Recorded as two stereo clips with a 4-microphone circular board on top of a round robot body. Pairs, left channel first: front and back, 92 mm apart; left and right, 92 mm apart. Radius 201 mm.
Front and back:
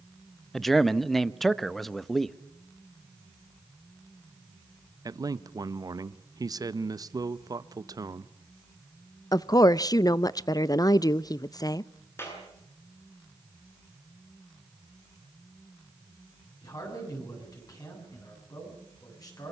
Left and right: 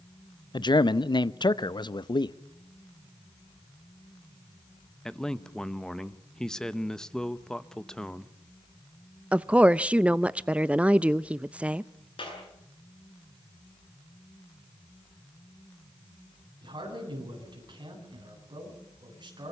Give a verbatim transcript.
A German named Turker was with Leif. At length one morning he said in this low, thoughtful tone, "Of course, you know much better than I do," he would say. Hardly be willing to camp near our boat or to start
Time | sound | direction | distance
0.5 | a man speaking | 90° left | 1.0 m
5.0 | a man speaking | 170° left | 1.1 m
9.3 | a woman speaking | 20° right | 0.7 m
12.2 | a clap | 65° left | 9.5 m
16.6 | a man speaking | 50° right | 9.5 m